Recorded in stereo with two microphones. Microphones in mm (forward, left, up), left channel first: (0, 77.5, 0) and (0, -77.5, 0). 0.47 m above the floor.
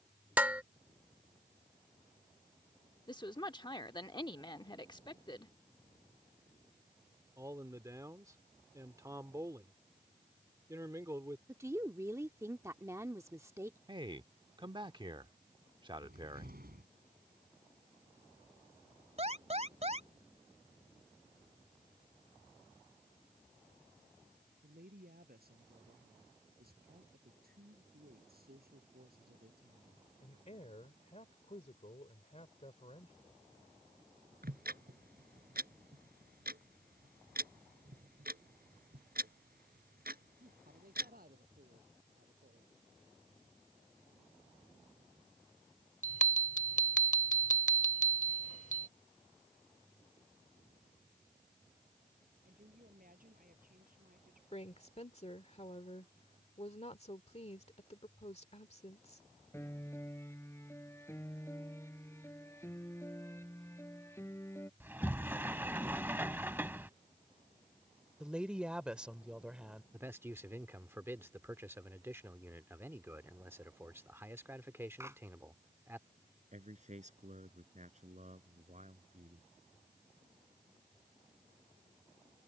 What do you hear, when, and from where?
0.4 s dishes clattering: 10° right (ahead or behind)
3.1 s a woman speaking: 30° left (ahead or behind)
7.4 s a man speaking: 20° right (ahead or behind)
11.5 s a woman speaking: 20° right (ahead or behind)
13.9 s a man speaking: 30° right (ahead or behind)
16.0 s a cupboard door: 75° right (ahead or behind)
19.2 s an alarm: 45° right (ahead or behind)
24.6 s a woman speaking: 85° right
30.2 s a man speaking: 50° left (ahead or behind)
34.4 s ticking: 85° right
40.4 s a man speaking: 75° right (ahead or behind)
46.0 s a bell: 55° left (ahead or behind)
52.5 s a woman speaking: 65° right (ahead or behind)
54.5 s a woman speaking: 45° left (ahead or behind)
59.5 s a piano: 15° left (ahead or behind)
64.8 s a sliding door: 15° right (ahead or behind)
68.2 s a woman speaking: 5° right (ahead or behind)
69.9 s a man speaking: 15° right (ahead or behind)
75.0 s a clap: 15° right (ahead or behind)
76.5 s a man speaking: 50° right (ahead or behind)